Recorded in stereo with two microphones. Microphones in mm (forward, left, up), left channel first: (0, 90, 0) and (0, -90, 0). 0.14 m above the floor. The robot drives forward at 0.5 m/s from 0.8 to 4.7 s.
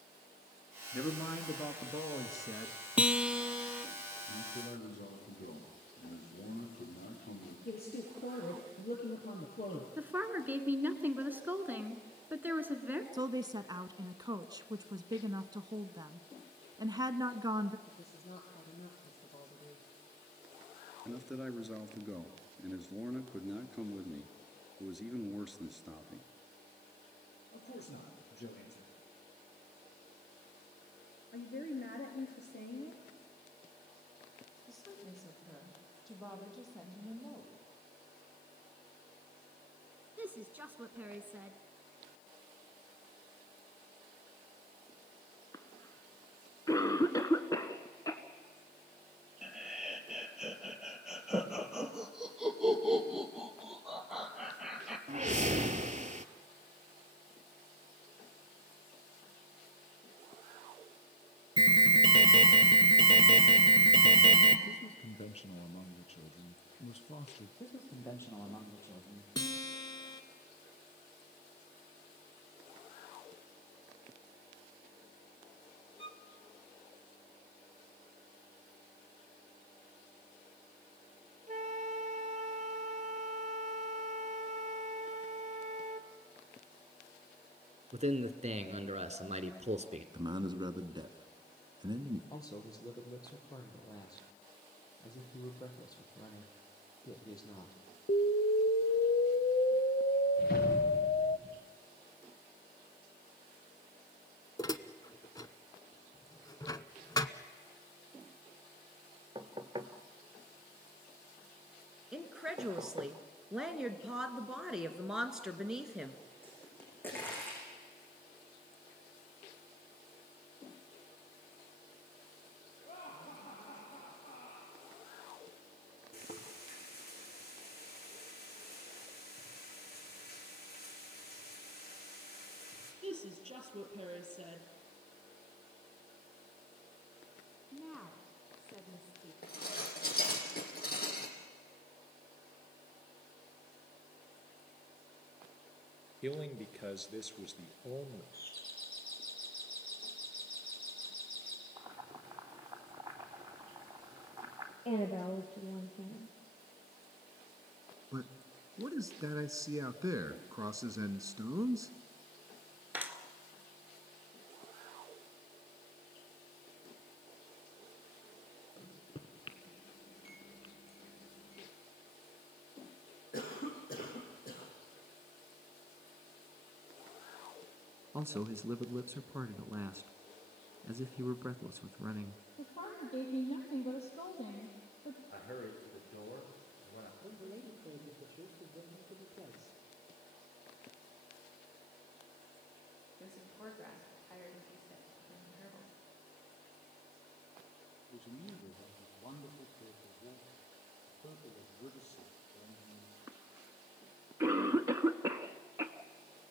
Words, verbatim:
Never mind about the ball, he said. Nikolai resolved to go, and his warner could not humble. It stood forward, looking upon the floor. The farmer gave me nothing but a scolding, but there was a very... So they set out in a coach, which was big enough to hold them, and had not gone... But this is not hard enough, Mister Balderby. Enough that I resolved to go, and as Lorna could not come with me, it was even worse than stopping. Of course not, Joe answered. Are you very mad at me for saying it? The sweetness of her to bother to send him a note. This is just what Perry said. Conventional among the children was fostered. This was conventional among the children. Within the thing under us, a mighty pulse beat. The man is rather deaf. And then also his livid lips are parted at last, as if he were breathless with running. Yet he is not. Incredulously, Lanyard pawed the body of the monster beneath him. This is just what Perry said. Now, said Miss Stevens. Killing because this was the only. Annabelle was the one thing. But what is that I see out there? Crosses and stones? Also, his livid lips are parted at last, as if he were breathless with running. The farmer gave me nothing but a scolding. But I hurried to the door and went out. The lady prayed that the truth would bring him to the place. There's some poor grass, tired as you said, from the herbal. It was neither than his wonderful purple water, purple as good as silk.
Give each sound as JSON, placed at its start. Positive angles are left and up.
{"t": 0.9, "sound": "a man speaking", "side_deg": 15, "distance_m": 2.0}
{"t": 3.0, "sound": "a guitar", "side_deg": -5, "distance_m": 0.7}
{"t": 4.3, "sound": "a man speaking", "side_deg": 70, "distance_m": 8.5}
{"t": 7.7, "sound": "a woman speaking", "side_deg": 60, "distance_m": 4.5}
{"t": 10.0, "sound": "a woman speaking", "side_deg": -10, "distance_m": 1.8}
{"t": 13.1, "sound": "a woman speaking", "side_deg": -25, "distance_m": 1.1}
{"t": 17.9, "sound": "a woman speaking", "side_deg": 40, "distance_m": 5.0}
{"t": 21.1, "sound": "a man speaking", "side_deg": 0, "distance_m": 1.7}
{"t": 27.5, "sound": "a man speaking", "side_deg": 70, "distance_m": 8.0}
{"t": 31.3, "sound": "a woman speaking", "side_deg": 70, "distance_m": 8.5}
{"t": 34.7, "sound": "a woman speaking", "side_deg": 0, "distance_m": 5.0}
{"t": 40.2, "sound": "a woman speaking", "side_deg": -10, "distance_m": 1.2}
{"t": 45.5, "sound": "a cough", "side_deg": 20, "distance_m": 1.6}
{"t": 49.4, "sound": "laughter", "side_deg": -5, "distance_m": 2.5}
{"t": 55.1, "sound": "a whoosh", "side_deg": -40, "distance_m": 1.1}
{"t": 61.6, "sound": "an alarm", "side_deg": -25, "distance_m": 1.5}
{"t": 64.7, "sound": "a man speaking", "side_deg": 40, "distance_m": 1.3}
{"t": 67.6, "sound": "a man speaking", "side_deg": 15, "distance_m": 4.0}
{"t": 69.3, "sound": "a guitar", "side_deg": 20, "distance_m": 1.9}
{"t": 76.0, "sound": "a violin", "side_deg": 30, "distance_m": 1.3}
{"t": 81.5, "sound": "a flute", "side_deg": -45, "distance_m": 1.3}
{"t": 87.9, "sound": "a man speaking", "side_deg": -40, "distance_m": 1.4}
{"t": 90.1, "sound": "a man speaking", "side_deg": -25, "distance_m": 1.3}
{"t": 92.3, "sound": "a man speaking", "side_deg": 20, "distance_m": 4.0}
{"t": 98.1, "sound": "an explosion", "side_deg": 80, "distance_m": 1.6}
{"t": 100.4, "sound": "a whoosh", "side_deg": 70, "distance_m": 6.5}
{"t": 104.6, "sound": "dishes clattering", "side_deg": 20, "distance_m": 0.9}
{"t": 109.3, "sound": "knocking", "side_deg": -25, "distance_m": 1.4}
{"t": 112.1, "sound": "a woman speaking", "side_deg": -5, "distance_m": 2.0}
{"t": 116.4, "sound": "a pop", "side_deg": 10, "distance_m": 10.0}
{"t": 122.8, "sound": "laughter", "side_deg": 40, "distance_m": 8.0}
{"t": 126.1, "sound": "frying", "side_deg": 65, "distance_m": 6.5}
{"t": 133.0, "sound": "a woman speaking", "side_deg": -35, "distance_m": 3.5}
{"t": 137.7, "sound": "a woman speaking", "side_deg": 5, "distance_m": 4.5}
{"t": 139.4, "sound": "dishes clattering", "side_deg": 60, "distance_m": 3.5}
{"t": 146.2, "sound": "a man speaking", "side_deg": 0, "distance_m": 1.7}
{"t": 148.3, "sound": "a doorbell", "side_deg": 60, "distance_m": 4.5}
{"t": 151.8, "sound": "boiling", "side_deg": -20, "distance_m": 3.5}
{"t": 154.8, "sound": "a woman speaking", "side_deg": 40, "distance_m": 2.5}
{"t": 158.1, "sound": "a man speaking", "side_deg": -20, "distance_m": 1.0}
{"t": 162.9, "sound": "a clap", "side_deg": -10, "distance_m": 1.8}
{"t": 168.8, "sound": "a microwave", "side_deg": 30, "distance_m": 1.1}
{"t": 173.3, "sound": "a cough", "side_deg": 55, "distance_m": 7.0}
{"t": 178.1, "sound": "a man speaking", "side_deg": -15, "distance_m": 1.1}
{"t": 182.6, "sound": "a woman speaking", "side_deg": 40, "distance_m": 5.5}
{"t": 185.3, "sound": "a man speaking", "side_deg": 65, "distance_m": 8.0}
{"t": 187.2, "sound": "a man speaking", "side_deg": -20, "distance_m": 3.5}
{"t": 193.2, "sound": "a woman speaking", "side_deg": 5, "distance_m": 9.5}
{"t": 198.1, "sound": "a man speaking", "side_deg": 40, "distance_m": 4.5}
{"t": 203.3, "sound": "a cough", "side_deg": -20, "distance_m": 1.2}